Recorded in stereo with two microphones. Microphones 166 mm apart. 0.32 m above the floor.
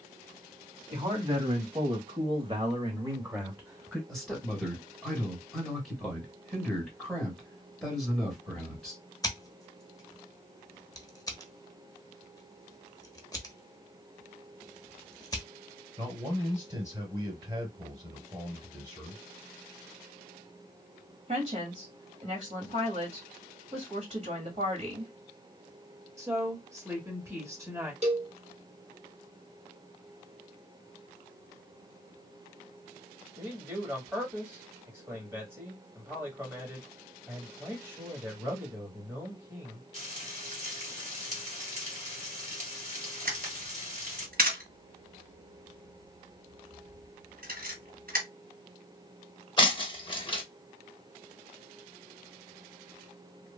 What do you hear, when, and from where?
0.9 s a man speaking: 30° right (ahead or behind), 1.8 m; by 4.0 s 5° right (ahead or behind), 1.2 m
4.1 s a man speaking: centre (ahead or behind), 1.6 m
9.2 s scissors: 20° left (ahead or behind), 0.8 m
16.0 s a man speaking: 20° right (ahead or behind), 1.1 m
21.3 s a woman speaking: 40° right (ahead or behind), 1.7 m
26.2 s a woman speaking: 20° right (ahead or behind), 1.2 m
28.0 s a cowbell: 40° right (ahead or behind), 1.3 m
33.4 s a man speaking: 15° right (ahead or behind), 1.8 m
39.9 s frying: 45° right (ahead or behind), 1.8 m
43.3 s a camera shutter: 65° right (ahead or behind), 1.7 m
49.6 s breaking glass: 30° left (ahead or behind), 0.7 m